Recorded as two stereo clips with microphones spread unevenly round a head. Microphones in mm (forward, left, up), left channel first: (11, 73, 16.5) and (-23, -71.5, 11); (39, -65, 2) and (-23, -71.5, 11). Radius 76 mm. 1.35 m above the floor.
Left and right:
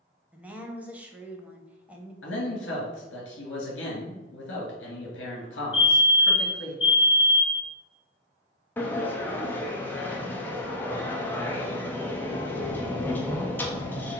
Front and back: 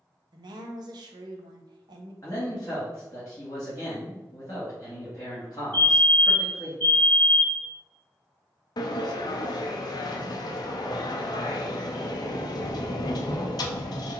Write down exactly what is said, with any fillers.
The man was a shrewd one, and And then felt that he was again, without any apparent cause, perfectly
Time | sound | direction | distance
0.3 | a woman speaking | 175° left | 0.6 m
2.2 | a man speaking | 75° left | 1.8 m
5.7 | a fire alarm | 40° left | 1.1 m
8.8 | a sliding door | straight ahead | 0.5 m